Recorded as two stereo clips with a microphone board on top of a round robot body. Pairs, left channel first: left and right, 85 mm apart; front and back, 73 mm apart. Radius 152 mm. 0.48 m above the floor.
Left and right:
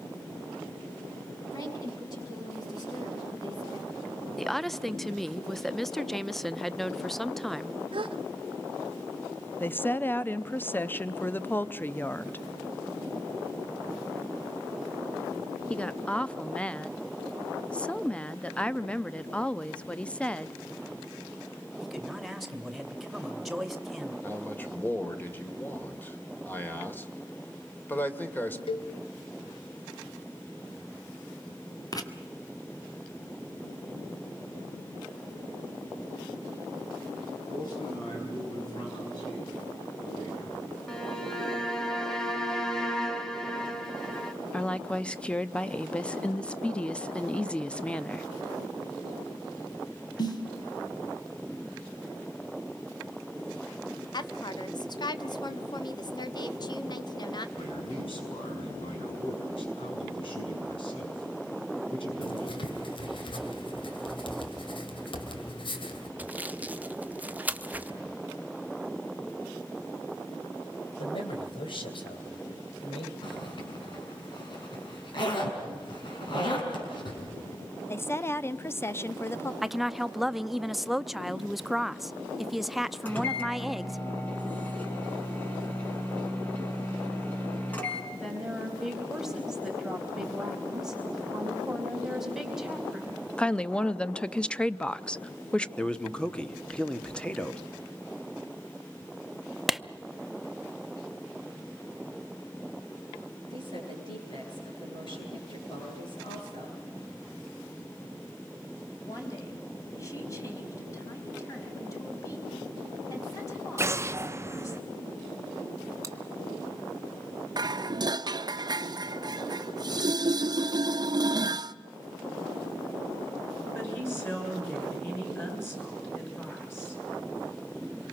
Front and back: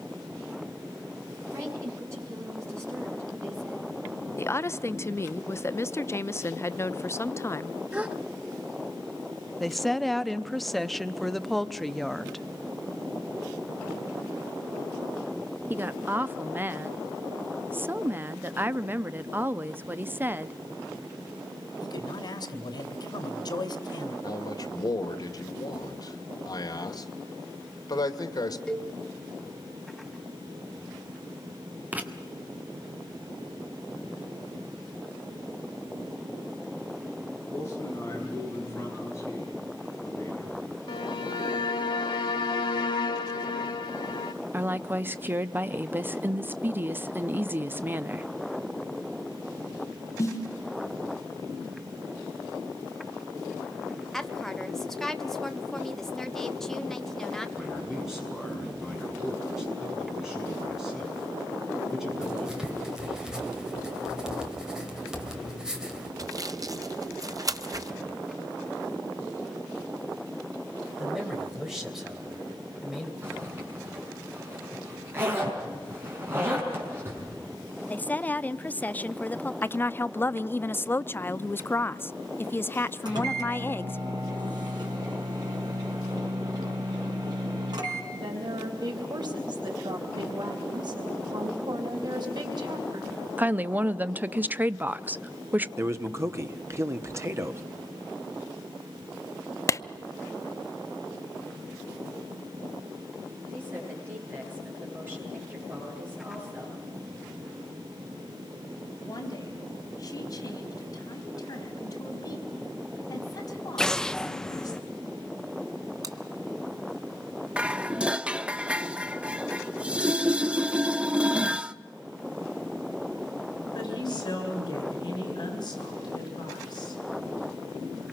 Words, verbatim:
Frank in particular was disturbed, they said. The oddest thing to me was that Mister Jameson had known for some time. They set out in procession for the poultry yard. He got awful mad. So mad that I remembered it always what he said. You could not ask him what had become of Joy's family. How much more did you want? I asked. But I think I... Are likewise cured by Apis in the speediest and easiest manner. F. Carter, subscribed and sworn before me this third day of June, nineteen oh nine. My release firing my orders out of the show myself, which it the memory of those ships, however, I mean... They set out in procession for the pulp. I cannot help loving even a slow child who is cross, if he is hatched from one of my eggs. Then there are big horses that drop big wagons, and on the corner there's a big tower. Finally, one of them took his trade box, which... There was Mukoki peeling potatoes.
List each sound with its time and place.
1.5 s a woman speaking: 130° left, 7 m
4.4 s a woman speaking: 5° left, 0.8 m
7.9 s a gasp: 105° right, 0.8 m
9.6 s a woman speaking: 90° left, 0.7 m
15.7 s a woman speaking: 155° left, 0.7 m
21.8 s a man speaking: straight ahead, 2.5 m
24.2 s a man speaking: 25° left, 2.0 m
28.7 s a cowbell: 80° left, 1.4 m
31.9 s writing: 120° left, 2 m
37.5 s a man speaking: 55° left, 9.5 m
40.9 s a violin: 5° left, 1.1 m
44.5 s a woman speaking: 155° left, 0.8 m
50.2 s a snare drum: 50° left, 2 m
54.1 s a woman speaking: 85° left, 1.4 m
57.6 s a man speaking: 95° left, 7 m
62.2 s writing: 100° left, 2.5 m
66.2 s sawing: 160° right, 1.3 m
71.0 s a man speaking: 95° left, 3.5 m
73.2 s a zipper: 120° left, 6 m
77.9 s a woman speaking: 50° left, 0.7 m
79.6 s a woman speaking: 5° right, 0.7 m
83.0 s a microwave: 160° left, 5 m
88.1 s a woman speaking: 175° right, 4 m
93.4 s a woman speaking: 155° left, 0.7 m
95.8 s a man speaking: 165° left, 1.5 m
99.7 s a clap: 5° right, 0.7 m
103.5 s a woman speaking: 120° left, 9 m
109.0 s a woman speaking: 35° left, 4.5 m
113.8 s an explosion: 75° right, 0.7 m
116.0 s chewing: 145° right, 1.3 m
117.6 s dishes clattering: 105° right, 0.7 m
123.8 s a woman speaking: 25° left, 8 m